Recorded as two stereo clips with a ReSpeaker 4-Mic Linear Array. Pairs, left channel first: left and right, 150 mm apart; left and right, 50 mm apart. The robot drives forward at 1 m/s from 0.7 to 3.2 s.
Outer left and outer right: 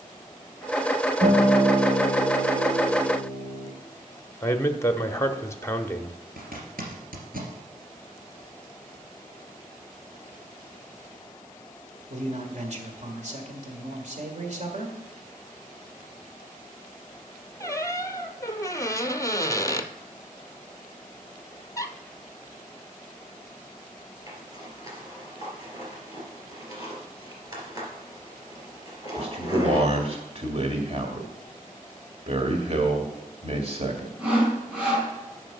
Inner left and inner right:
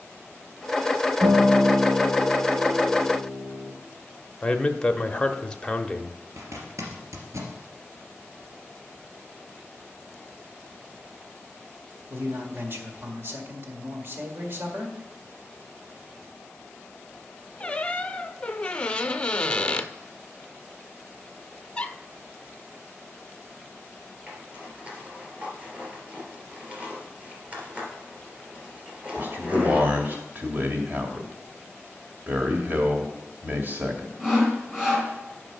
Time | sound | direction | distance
1.2 | a guitar | 40° right (ahead or behind) | 2 m
4.4 | a man speaking | 20° left (ahead or behind) | 0.7 m
6.4 | a zipper | 75° right (ahead or behind) | 2.5 m
12.1 | a man speaking | 50° right (ahead or behind) | 1.7 m
17.6 | a squeak | 20° left (ahead or behind) | 0.5 m
24.3 | a zipper | 25° right (ahead or behind) | 2.5 m
29.2 | a man speaking | 45° right (ahead or behind) | 1.9 m
34.2 | sawing | 10° right (ahead or behind) | 3 m